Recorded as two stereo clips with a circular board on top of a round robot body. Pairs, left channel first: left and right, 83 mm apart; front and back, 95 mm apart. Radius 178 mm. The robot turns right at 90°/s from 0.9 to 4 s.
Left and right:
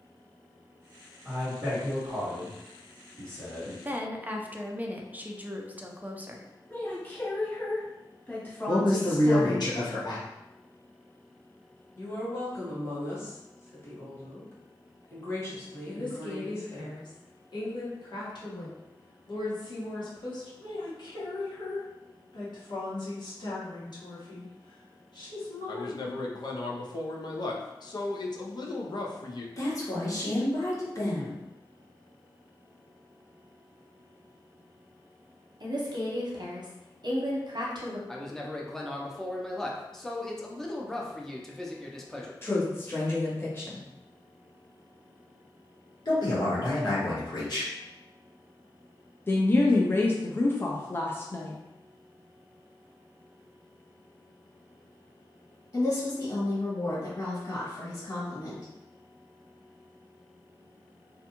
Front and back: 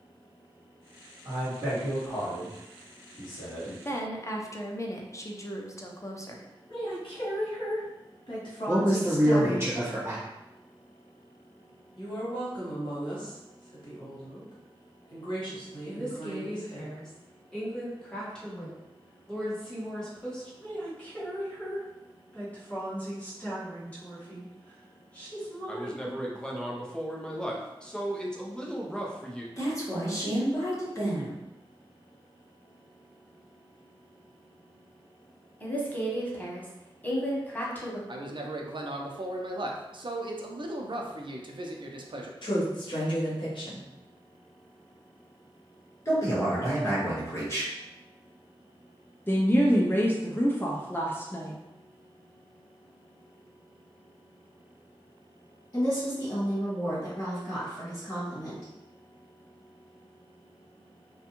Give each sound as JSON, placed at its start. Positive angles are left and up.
{"t": 1.2, "sound": "a man speaking", "azimuth_deg": -165, "distance_m": 1.5}
{"t": 3.9, "sound": "a woman speaking", "azimuth_deg": -45, "distance_m": 0.6}
{"t": 6.7, "sound": "a woman speaking", "azimuth_deg": 25, "distance_m": 1.2}
{"t": 8.7, "sound": "a man speaking", "azimuth_deg": 120, "distance_m": 1.3}
{"t": 12.0, "sound": "a woman speaking", "azimuth_deg": 35, "distance_m": 1.3}
{"t": 15.9, "sound": "a woman speaking", "azimuth_deg": 80, "distance_m": 1.2}
{"t": 20.6, "sound": "a woman speaking", "azimuth_deg": 75, "distance_m": 1.3}
{"t": 25.7, "sound": "a man speaking", "azimuth_deg": 80, "distance_m": 0.7}
{"t": 29.6, "sound": "a woman speaking", "azimuth_deg": 50, "distance_m": 1.2}
{"t": 35.6, "sound": "a woman speaking", "azimuth_deg": -70, "distance_m": 0.9}
{"t": 38.1, "sound": "a man speaking", "azimuth_deg": 175, "distance_m": 0.6}
{"t": 42.4, "sound": "a woman speaking", "azimuth_deg": 30, "distance_m": 1.1}
{"t": 46.0, "sound": "a man speaking", "azimuth_deg": 60, "distance_m": 1.2}
{"t": 49.3, "sound": "a woman speaking", "azimuth_deg": 50, "distance_m": 0.6}
{"t": 55.7, "sound": "a woman speaking", "azimuth_deg": 45, "distance_m": 1.5}